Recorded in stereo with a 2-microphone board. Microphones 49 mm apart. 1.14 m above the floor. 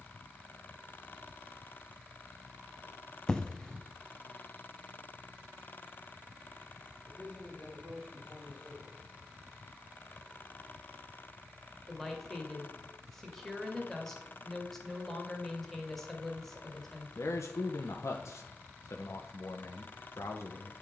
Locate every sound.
3.3 s an explosion: 15° left (ahead or behind), 0.6 m
7.0 s a man speaking: 15° right (ahead or behind), 4 m
11.9 s a woman speaking: 5° left (ahead or behind), 1.7 m
17.1 s a man speaking: 65° left (ahead or behind), 0.8 m